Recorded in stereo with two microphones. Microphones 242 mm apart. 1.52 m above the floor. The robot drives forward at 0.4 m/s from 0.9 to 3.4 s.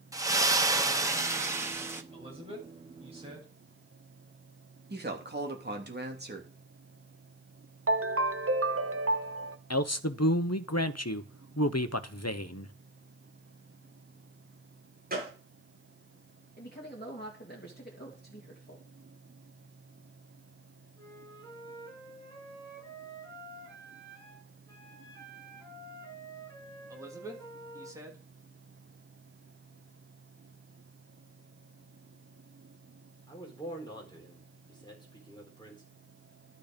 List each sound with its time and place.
0.1 s a splash: 15° right (ahead or behind), 0.8 m; by 2.0 s 10° right (ahead or behind), 1.2 m
2.1 s a man speaking: 20° right (ahead or behind), 9.5 m; by 3.5 s 25° right (ahead or behind), 9 m
4.9 s a woman speaking: 40° right (ahead or behind), 2.5 m
7.9 s a ringtone: 60° right (ahead or behind), 0.7 m
9.7 s a man speaking: 80° left, 0.9 m
15.1 s a gunshot: 35° right (ahead or behind), 6 m
16.6 s a woman speaking: 40° left (ahead or behind), 2.5 m
21.0 s a flute: 15° left (ahead or behind), 6.5 m
26.9 s a man speaking: 10° right (ahead or behind), 3 m
33.3 s a man speaking: 15° left (ahead or behind), 4.5 m